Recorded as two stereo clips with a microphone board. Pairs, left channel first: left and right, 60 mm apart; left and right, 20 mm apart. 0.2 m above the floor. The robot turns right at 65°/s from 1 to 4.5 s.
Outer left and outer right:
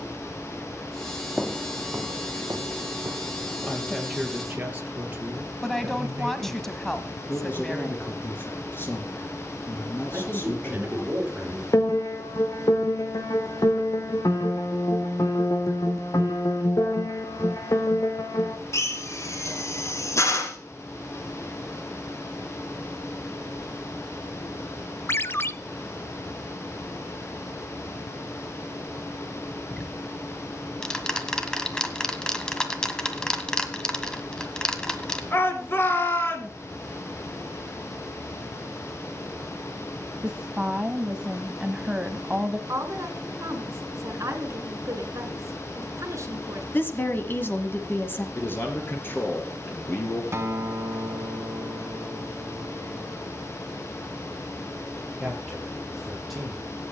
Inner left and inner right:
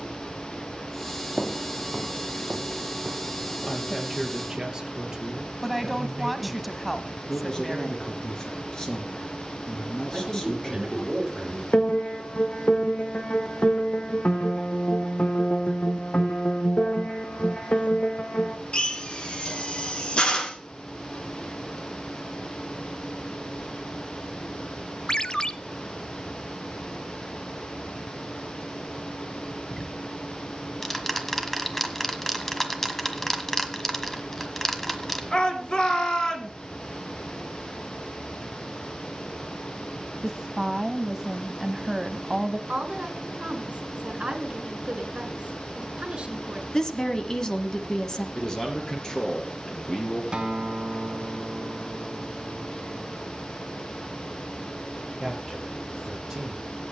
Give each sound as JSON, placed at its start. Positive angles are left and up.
{"t": 1.4, "sound": "footsteps", "side_deg": 5, "distance_m": 0.6}
{"t": 3.7, "sound": "a woman speaking", "azimuth_deg": 155, "distance_m": 3.0}
{"t": 5.6, "sound": "a woman speaking", "side_deg": 5, "distance_m": 1.1}
{"t": 7.3, "sound": "a man speaking", "side_deg": 40, "distance_m": 3.5}
{"t": 10.1, "sound": "a man speaking", "side_deg": -25, "distance_m": 6.5}
{"t": 11.7, "sound": "a piano", "side_deg": 90, "distance_m": 2.5}
{"t": 18.7, "sound": "a drill", "side_deg": 55, "distance_m": 2.5}
{"t": 25.1, "sound": "a ringtone", "side_deg": 40, "distance_m": 0.6}
{"t": 29.7, "sound": "ticking", "side_deg": 15, "distance_m": 1.7}
{"t": 35.3, "sound": "a shout", "side_deg": 40, "distance_m": 3.0}
{"t": 40.2, "sound": "a woman speaking", "side_deg": -20, "distance_m": 1.0}
{"t": 42.7, "sound": "a woman speaking", "side_deg": -55, "distance_m": 2.0}
{"t": 46.7, "sound": "a woman speaking", "side_deg": 35, "distance_m": 1.5}
{"t": 48.4, "sound": "a man speaking", "side_deg": 35, "distance_m": 3.5}
{"t": 50.3, "sound": "a guitar", "side_deg": -50, "distance_m": 1.0}
{"t": 55.2, "sound": "a man speaking", "side_deg": 0, "distance_m": 5.0}